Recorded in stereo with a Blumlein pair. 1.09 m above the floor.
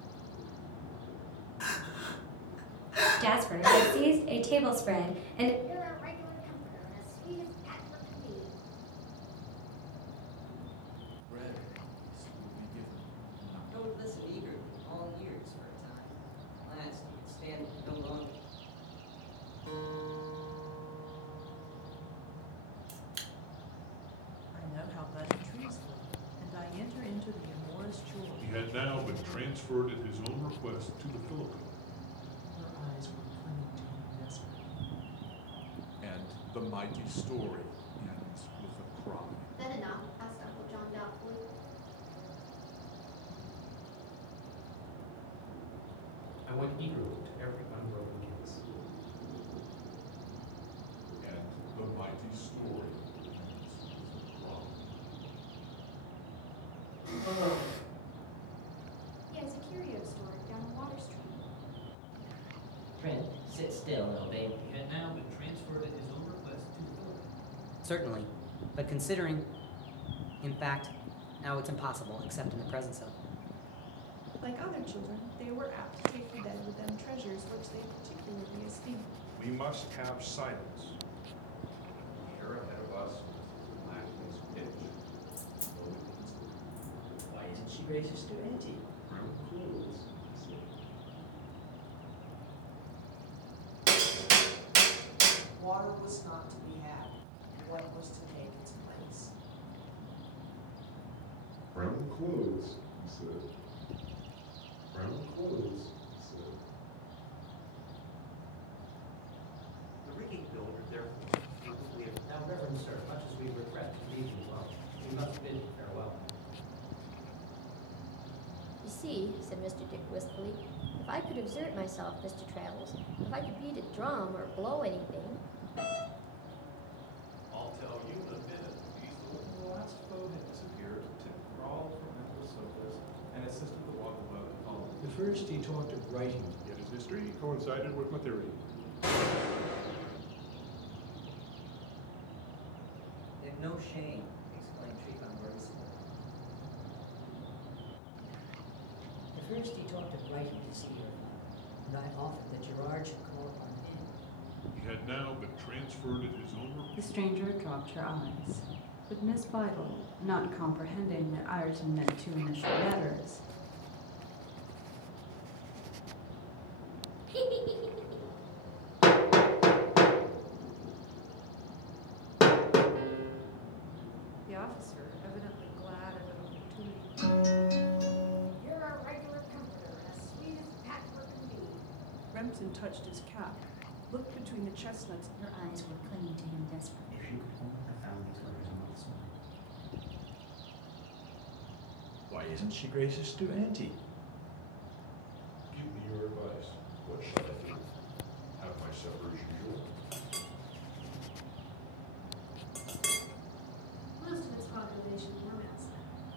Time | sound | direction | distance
1.6 | crying | 30° left | 1.2 m
3.2 | a woman speaking | 25° right | 0.9 m
5.6 | a woman speaking | 35° left | 0.6 m
11.3 | a man speaking | 40° right | 0.9 m
13.7 | a man speaking | 40° left | 1.2 m
19.7 | a guitar | 65° left | 0.8 m
22.9 | a camera shutter | 35° right | 0.6 m
24.5 | a woman speaking | 15° left | 0.7 m
28.4 | a man speaking | 20° right | 0.9 m
32.6 | a woman speaking | 5° right | 1.0 m
36.0 | a man speaking | 25° left | 0.6 m
39.6 | a woman speaking | 20° left | 1.0 m
46.5 | a man speaking | 45° left | 1.9 m
51.2 | a man speaking | 55° left | 1.9 m
57.0 | a cough | 45° left | 1.4 m
59.3 | a woman speaking | 40° left | 0.8 m
63.0 | a man speaking | 35° right | 1.3 m
64.6 | a man speaking | 35° left | 1.9 m
67.8 | a man speaking | 10° left | 0.6 m
74.4 | a woman speaking | 45° right | 0.6 m
79.4 | a man speaking | 50° right | 0.6 m
82.2 | a man speaking | 50° left | 1.2 m
85.3 | a crack | 55° left | 1.9 m
87.3 | a man speaking | 70° left | 1.8 m
89.1 | a man speaking | 30° left | 1.1 m
93.9 | hammering | 45° right | 0.5 m
95.6 | a woman speaking | 65° right | 1.0 m
101.7 | a man speaking | 30° left | 1.7 m
104.9 | a man speaking | 45° left | 1.9 m
110.0 | a man speaking | 60° left | 1.9 m
112.3 | a man speaking | 65° right | 1.3 m
118.8 | a woman speaking | 10° right | 0.5 m
125.8 | a doorbell | 65° left | 1.9 m
127.5 | a man speaking | 50° left | 1.5 m
129.5 | a man speaking | 40° right | 0.8 m
135.0 | a man speaking | 20° right | 1.1 m
136.6 | a man speaking | 25° right | 0.7 m
139.0 | a gunshot | 55° left | 2.0 m
143.4 | a man speaking | 65° right | 0.8 m
149.3 | a man speaking | 60° left | 0.5 m
154.7 | a man speaking | 10° right | 0.7 m
157.0 | a woman speaking | 20° left | 0.8 m
162.6 | a gunshot | 55° left | 1.9 m
167.3 | a giggle | 35° right | 0.8 m
169.0 | hammering | 30° left | 0.8 m
172.9 | a piano | 35° right | 0.7 m
174.5 | a woman speaking | straight ahead | 0.8 m
177.2 | a guitar | 40° left | 1.8 m
178.6 | a woman speaking | 45° left | 1.3 m
182.3 | a woman speaking | 40° right | 0.5 m
185.4 | a woman speaking | 10° right | 0.9 m
187.1 | a man speaking | 25° left | 1.6 m
192.3 | a man speaking | 45° right | 0.7 m
195.7 | a man speaking | 35° left | 1.4 m
200.1 | a clink | 5° left | 0.6 m
204.2 | a woman speaking | 60° left | 1.7 m